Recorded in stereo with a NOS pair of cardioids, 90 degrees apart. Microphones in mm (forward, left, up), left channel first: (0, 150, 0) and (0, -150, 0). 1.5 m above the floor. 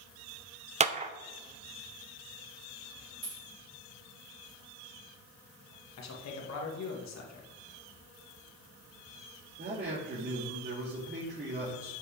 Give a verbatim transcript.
I shall take a broader view of the subject. That afternoon, there was a patriotic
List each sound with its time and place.
0.8 s a clap: 20° right, 0.8 m
3.2 s keys jangling: 15° right, 5 m
6.0 s a man speaking: 65° left, 2 m
9.6 s a man speaking: 35° right, 3 m